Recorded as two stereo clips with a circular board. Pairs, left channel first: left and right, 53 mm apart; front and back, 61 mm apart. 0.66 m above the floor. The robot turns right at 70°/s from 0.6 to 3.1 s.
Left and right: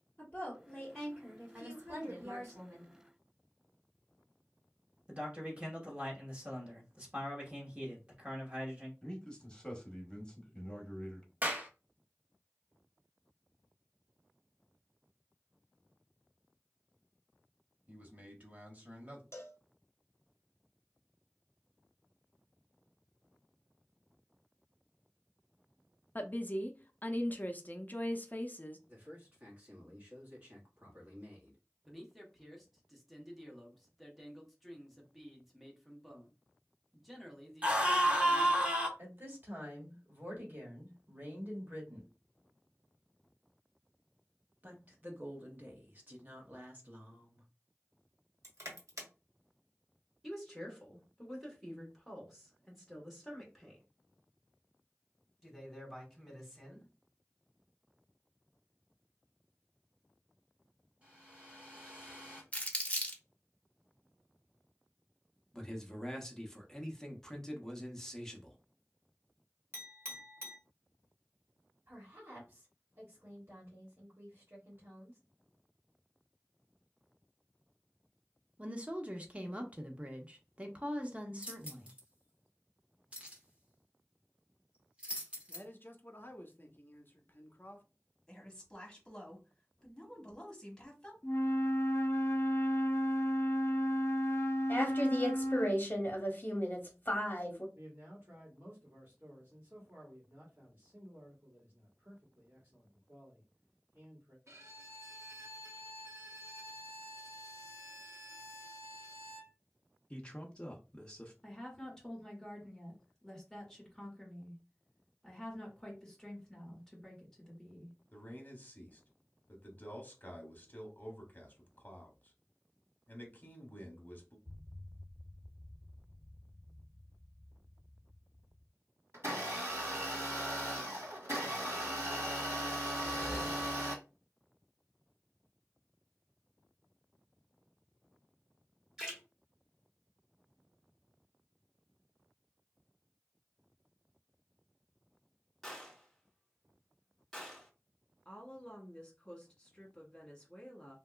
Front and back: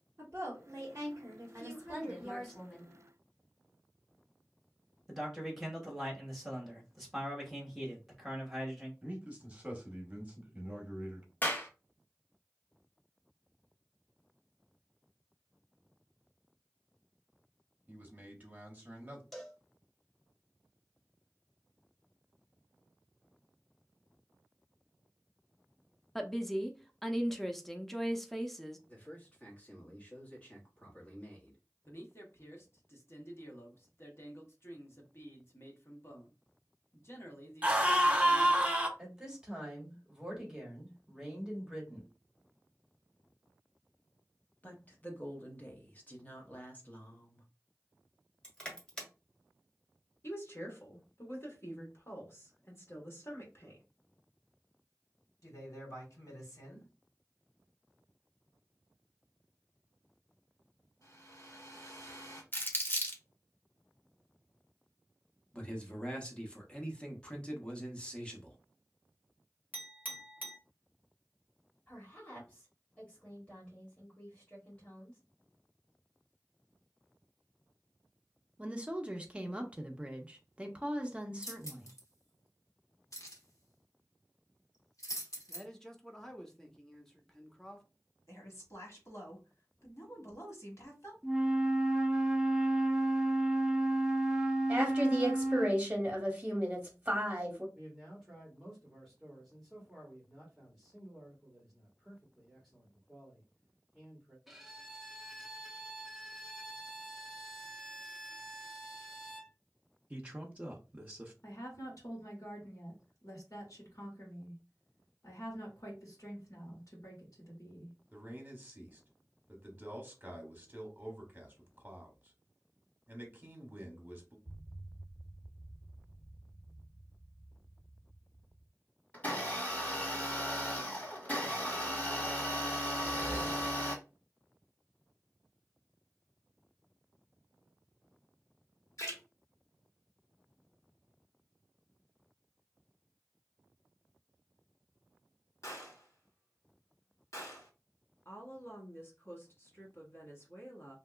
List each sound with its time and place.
0.2 s a woman speaking: 140° left, 1.9 m; by 2.5 s 80° right, 1.9 m
1.5 s a woman speaking: 155° right, 2.5 m; by 2.9 s 55° right, 2.5 m
5.1 s a man speaking: 100° right, 1.2 m
9.0 s a man speaking: 145° left, 1.0 m
11.4 s a clap: 45° right, 0.7 m
17.9 s a man speaking: 135° right, 1.1 m
19.3 s a cowbell: 85° left, 0.7 m
26.1 s a woman speaking: 85° left, 0.5 m
28.9 s a man speaking: 55° right, 1.4 m
31.9 s a man speaking: straight ahead, 1.0 m
37.6 s a scream: 135° right, 0.7 m
39.0 s a woman speaking: 110° right, 1.4 m
44.6 s a woman speaking: 50° right, 0.9 m
48.4 s crushing: 75° right, 1.2 m
50.2 s a woman speaking: 5° right, 1.3 m
55.4 s a man speaking: straight ahead, 2.0 m
61.0 s a hair dryer: 20° right, 1.8 m
62.5 s crumpling: 35° left, 0.8 m
65.5 s a man speaking: 30° left, 0.8 m
69.7 s a clink: 120° right, 1.0 m
71.9 s a woman speaking: 65° right, 1.5 m
78.6 s a woman speaking: 130° right, 0.6 m
81.4 s keys jangling: 25° right, 1.1 m
85.5 s a man speaking: 80° left, 0.6 m
88.3 s a woman speaking: 15° left, 1.4 m
91.2 s a flute: 100° left, 0.5 m
94.7 s a woman speaking: 115° left, 1.0 m
97.8 s a man speaking: 85° right, 1.4 m
104.5 s a violin: 95° right, 0.6 m
110.1 s a man speaking: 145° left, 0.5 m
111.4 s a woman speaking: 10° left, 1.6 m
118.1 s a man speaking: 125° left, 0.9 m
124.5 s an explosion: 50° right, 2 m
129.1 s a blender: 60° right, 1.5 m
132.9 s a whoosh: 160° right, 0.6 m
139.0 s a splash: 10° right, 1.6 m
145.6 s a gunshot: 5° left, 1.7 m
148.2 s a woman speaking: 25° left, 1.5 m